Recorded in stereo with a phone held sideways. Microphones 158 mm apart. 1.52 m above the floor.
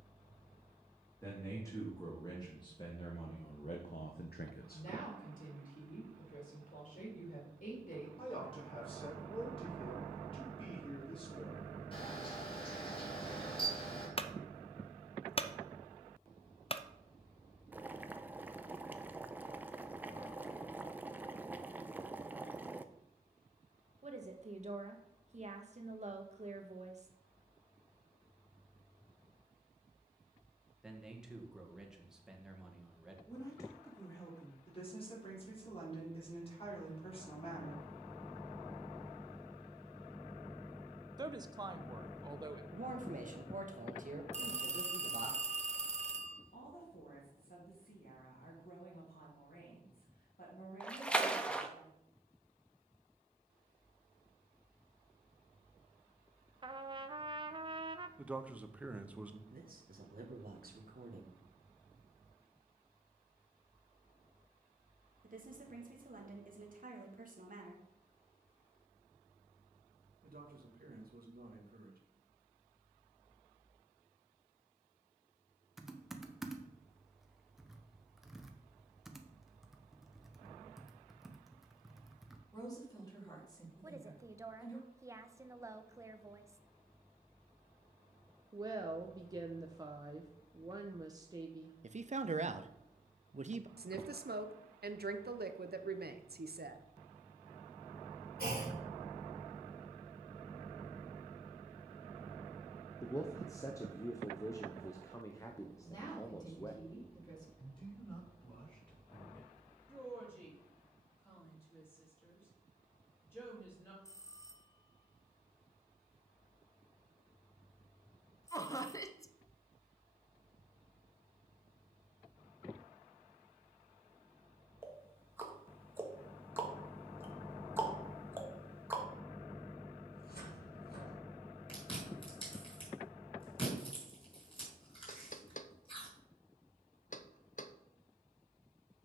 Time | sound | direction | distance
1.2 | a man speaking | 20° left (ahead or behind) | 3 m
4.7 | a woman speaking | 60° left (ahead or behind) | 3.5 m
8.2 | a man speaking | 35° left (ahead or behind) | 4 m
11.9 | a camera shutter | 35° left (ahead or behind) | 4 m
14.2 | a clunk | 35° left (ahead or behind) | 0.5 m
17.7 | boiling | 10° right (ahead or behind) | 0.5 m
24.0 | a woman speaking | 45° right (ahead or behind) | 1.5 m
30.8 | a man speaking | 5° right (ahead or behind) | 1.6 m
33.3 | a woman speaking | 20° left (ahead or behind) | 3 m
34.7 | a woman speaking | 40° left (ahead or behind) | 4 m
41.2 | a woman speaking | 25° right (ahead or behind) | 0.7 m
42.7 | a man speaking | 55° right (ahead or behind) | 1.5 m
44.3 | a phone ringing | 45° right (ahead or behind) | 0.9 m
46.5 | a woman speaking | 75° left (ahead or behind) | 3 m
50.8 | a splash | 5° left (ahead or behind) | 0.8 m
56.6 | a trumpet | 30° right (ahead or behind) | 0.5 m
58.2 | a man speaking | 10° right (ahead or behind) | 0.8 m
59.5 | a man speaking | 65° right (ahead or behind) | 1.5 m
65.2 | a woman speaking | 60° right (ahead or behind) | 1.4 m
70.2 | a man speaking | 70° right (ahead or behind) | 1.5 m
75.8 | typing on a keyboard | centre (ahead or behind) | 0.9 m
82.5 | a woman speaking | 25° left (ahead or behind) | 3.5 m
83.8 | a woman speaking | 20° right (ahead or behind) | 0.8 m
88.5 | a woman speaking | 25° right (ahead or behind) | 0.7 m
91.8 | a man speaking | 50° right (ahead or behind) | 0.6 m
93.8 | a woman speaking | 85° right | 0.8 m
98.4 | a clunk | 85° left | 5 m
103.0 | a man speaking | 20° left (ahead or behind) | 0.7 m
105.8 | a woman speaking | 25° left (ahead or behind) | 3 m
107.6 | a man speaking | 30° left (ahead or behind) | 4.5 m
109.9 | a woman speaking | 15° left (ahead or behind) | 3.5 m
114.0 | a bell | 20° left (ahead or behind) | 0.9 m
118.5 | laughter | 20° left (ahead or behind) | 0.7 m
124.8 | ticking | 15° right (ahead or behind) | 1.4 m
130.1 | a cupboard door | 80° left | 5 m
131.7 | chewing | 35° left (ahead or behind) | 5 m
135.1 | knocking | 55° left (ahead or behind) | 0.5 m